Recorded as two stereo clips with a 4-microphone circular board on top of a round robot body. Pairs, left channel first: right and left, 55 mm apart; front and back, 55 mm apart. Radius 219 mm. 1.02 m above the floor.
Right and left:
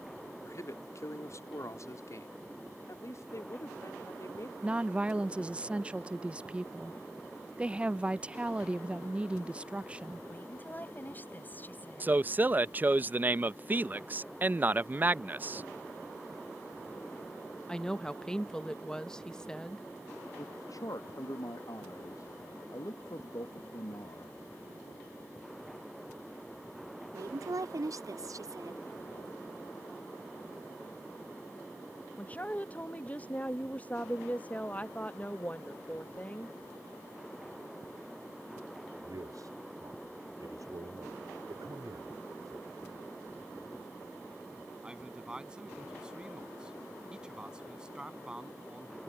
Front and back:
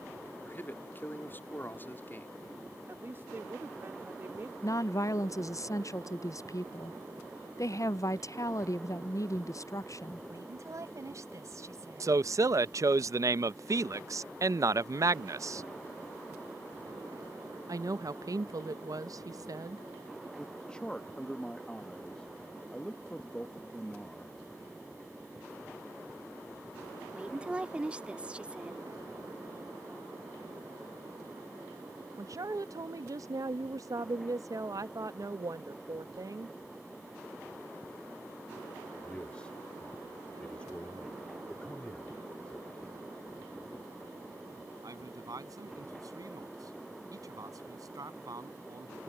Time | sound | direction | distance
0.4 | a man speaking | 55° right | ?
2.9 | a woman speaking | 125° right | ?
4.6 | a woman speaking | 20° left | ?
10.3 | a woman speaking | 145° right | ?
12.0 | a man speaking | 150° left | ?
17.7 | a woman speaking | 165° right | ?
20.4 | a man speaking | 75° right | ?
27.1 | a woman speaking | 110° left | ?
32.2 | a woman speaking | 155° right | ?
39.0 | a man speaking | 75° left | ?
44.8 | a man speaking | 165° left | ?